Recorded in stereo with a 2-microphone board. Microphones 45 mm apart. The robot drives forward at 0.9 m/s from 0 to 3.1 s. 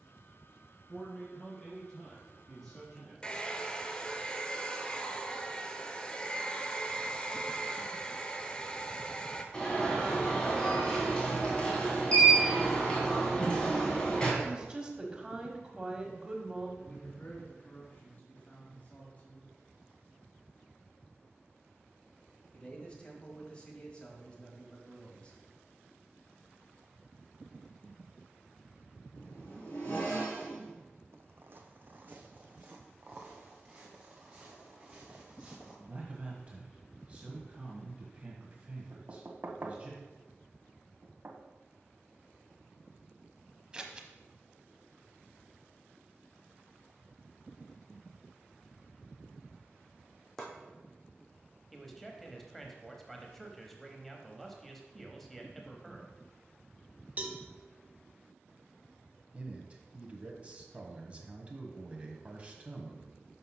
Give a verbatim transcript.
Coordinate home anytime. Inception at She's just the kind, quiet, good mom. We have heard of the corruptions we found in Solitude. Today this temple with the city itself is nothing but ruins. Lack of appetite, so common to pampered favorites, is just He was checked in his transports by the churches, ringing out the lustiest peals he had ever heard. In it, he directs scholars how to avoid a harsh tone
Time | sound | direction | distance
0.9 | a man speaking | 20° left (ahead or behind) | 2.0 m
3.2 | a hair dryer | 20° left (ahead or behind) | 0.9 m
9.5 | an alarm | 20° left (ahead or behind) | 2 m
14.4 | a woman speaking | 20° right (ahead or behind) | 1.3 m
16.8 | a man speaking | 40° left (ahead or behind) | 1.7 m
22.5 | a man speaking | 25° left (ahead or behind) | 1.7 m
29.1 | a zipper | 55° left (ahead or behind) | 3.5 m
31.1 | footsteps | 60° right (ahead or behind) | 0.7 m
35.9 | a man speaking | 25° right (ahead or behind) | 1.4 m
38.9 | knocking | 50° right (ahead or behind) | 1.0 m
43.7 | scissors | 20° right (ahead or behind) | 0.8 m
50.4 | chopping | 10° left (ahead or behind) | 2.5 m
51.7 | a man speaking | 5° left (ahead or behind) | 1.1 m
57.2 | a cowbell | 35° right (ahead or behind) | 0.9 m
59.3 | a man speaking | 25° right (ahead or behind) | 1.4 m